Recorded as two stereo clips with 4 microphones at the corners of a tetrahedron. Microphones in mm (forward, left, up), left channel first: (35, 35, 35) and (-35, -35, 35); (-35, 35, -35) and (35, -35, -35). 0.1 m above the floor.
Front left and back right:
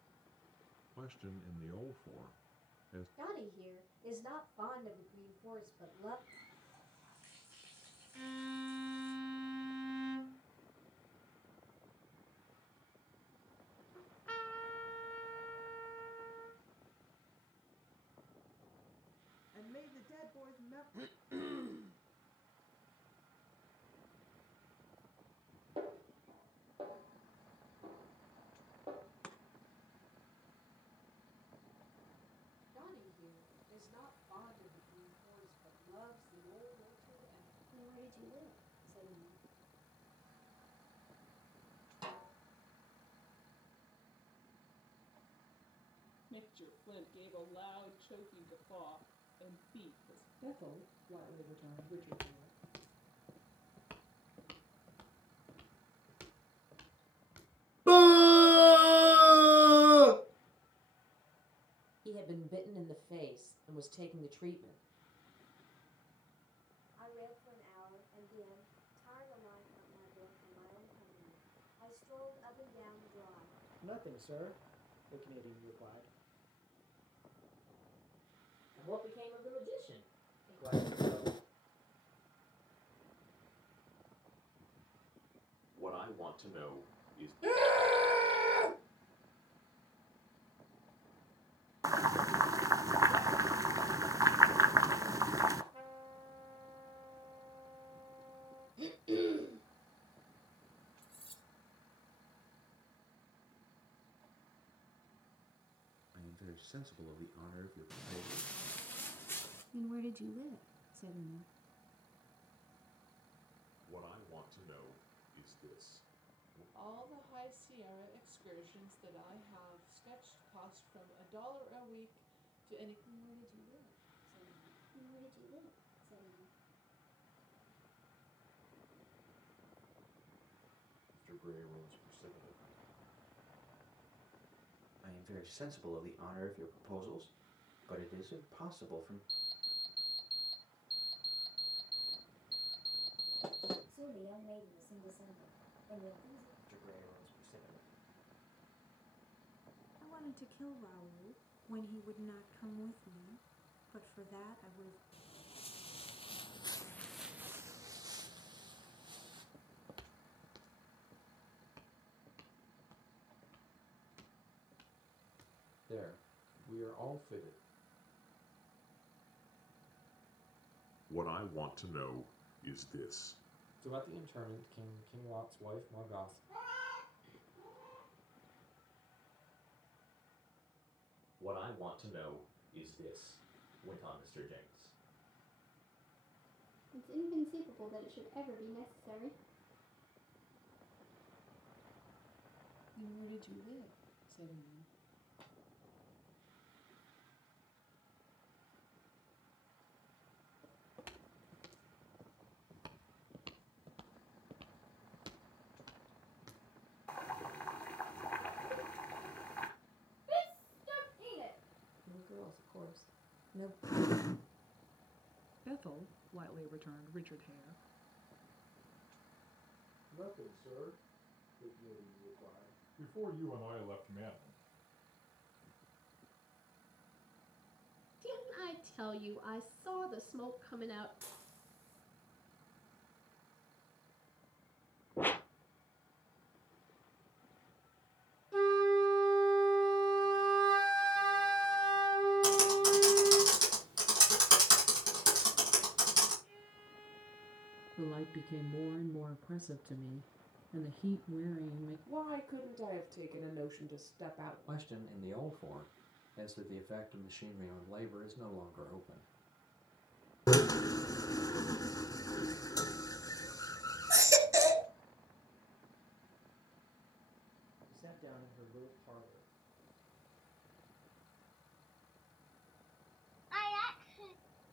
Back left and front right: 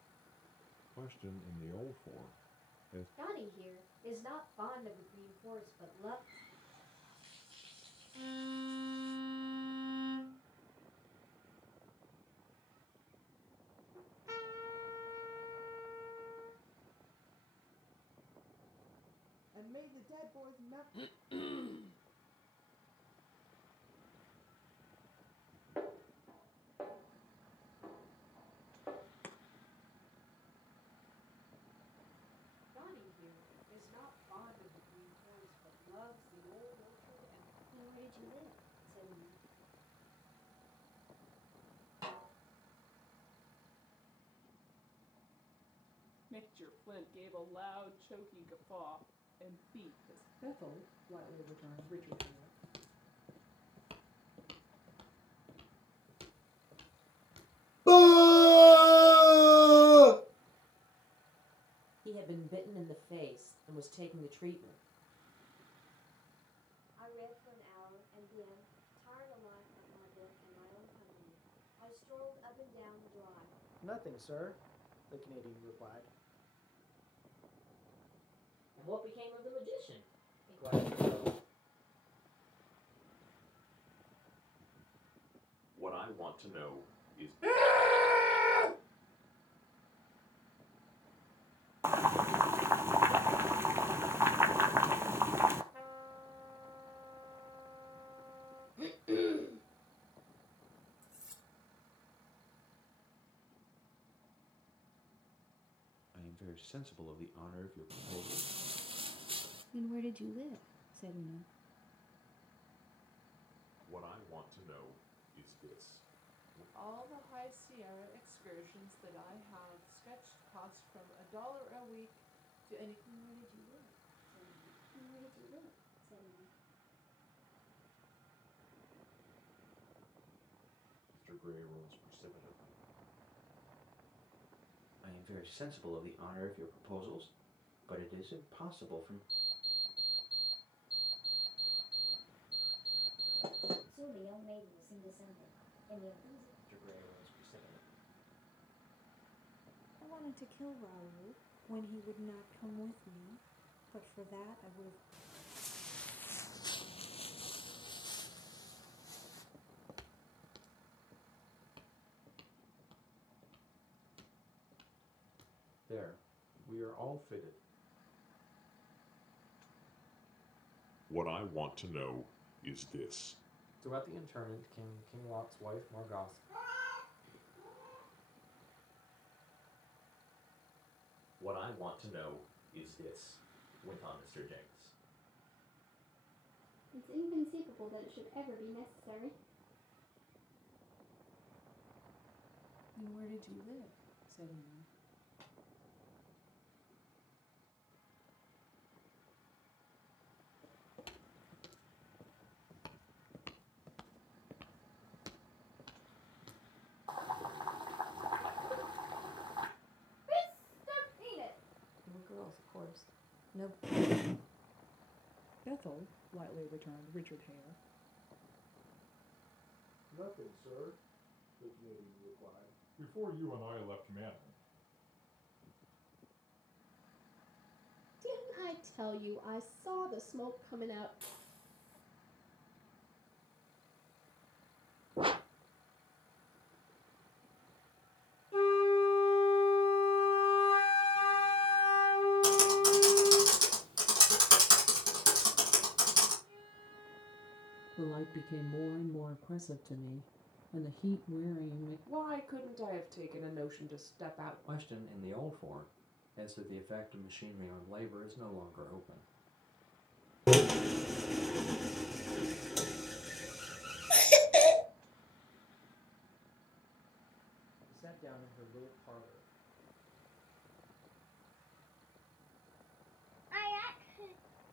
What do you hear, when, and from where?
1.0 s a man speaking: 155° left, 1.1 m
3.2 s a woman speaking: 100° right, 7.5 m
6.2 s a running tap: 70° right, 6.5 m
8.2 s a violin: 50° right, 2 m
13.9 s a trumpet: 20° right, 1.9 m
19.5 s a woman speaking: 30° right, 1.7 m
20.9 s throat clearing: 160° left, 1.3 m
25.8 s a snare drum: 120° right, 3 m
29.2 s chopping: 105° left, 1.3 m
32.7 s a woman speaking: 95° right, 6 m
37.7 s a woman speaking: 75° right, 7 m
42.0 s a snare drum: 95° right, 7 m
46.3 s a woman speaking: 35° left, 1.9 m
50.4 s a woman speaking: 135° right, 4.5 m
51.8 s footsteps: 60° right, 1.1 m; by 58.8 s 65° right, 6 m
57.9 s a scream: 165° left, 2.0 m
62.0 s a woman speaking: 95° right, 4 m
67.0 s a woman speaking: 85° right, 9 m
73.8 s a man speaking: 135° right, 2.5 m
78.8 s a man speaking: 70° right, 6 m
80.7 s crumpling: 60° left, 1.1 m
85.8 s a man speaking: 105° right, 6.5 m
87.4 s a scream: 120° right, 6 m
91.8 s boiling: 95° right, 1.0 m
95.7 s a trumpet: 105° right, 7.5 m
98.8 s throat clearing: 115° right, 3.5 m
101.0 s cutlery clinking: 40° left, 2 m
106.1 s a man speaking: 145° right, 1.7 m
107.9 s footsteps: 40° right, 1.1 m; by 109.6 s 20° right, 2 m
109.7 s a woman speaking: 105° right, 1.4 m
113.9 s a man speaking: 100° right, 3 m
116.7 s a woman speaking: 115° right, 3.5 m
123.0 s a woman speaking: 90° right, 7 m
124.9 s a woman speaking: 130° right, 4.5 m
131.1 s a man speaking: 100° right, 9.5 m
135.0 s a man speaking: 90° right, 6 m
139.3 s an alarm clock: 45° right, 1.7 m
143.9 s a woman speaking: 110° right, 6.5 m
146.6 s a man speaking: 95° right, 8 m
150.0 s a woman speaking: 90° left, 1.8 m
155.1 s footsteps: 40° left, 2 m; by 159.4 s 170° right, 3 m
159.5 s footsteps: 105° right, 0.9 m; by 165.7 s 65° right, 4 m
165.9 s a man speaking: 105° right, 6 m
171.1 s a man speaking: 55° left, 1.4 m
173.8 s a man speaking: 145° right, 4 m
176.5 s a cat meowing: 105° right, 8.5 m
181.4 s a man speaking: 110° right, 5 m
186.9 s a woman speaking: 70° right, 3.5 m
193.0 s a woman speaking: 65° left, 3 m
195.4 s tapping: 105° right, 8 m
200.6 s footsteps: 155° left, 3 m; by 206.8 s 75° right, 2.5 m
207.1 s boiling: 30° right, 2.5 m
208.7 s a cowbell: 130° right, 4 m
210.3 s a shout: 100° right, 4.5 m
212.1 s a woman speaking: 125° right, 3 m
213.8 s a drawer: 40° left, 0.6 m
215.7 s a woman speaking: 170° left, 1.2 m
220.1 s a man speaking: 80° right, 4 m
223.0 s a man speaking: 95° right, 5.5 m
228.2 s a woman speaking: 70° right, 1.2 m
231.2 s dishes clattering: 65° right, 4.5 m
235.2 s a whoosh: 25° right, 0.5 m
238.5 s a flute: 135° left, 2 m
242.4 s typing on a keyboard: 90° right, 8 m
246.4 s a violin: 55° right, 3.5 m
248.0 s a woman speaking: 155° left, 1.6 m
252.1 s a woman speaking: 90° right, 3.5 m
254.7 s a man speaking: 85° right, 4 m
260.5 s a drill: 40° left, 0.7 m
264.1 s a baby crying: 155° right, 1.2 m
267.9 s a man speaking: 170° right, 2 m
273.5 s a child speaking: 35° right, 0.6 m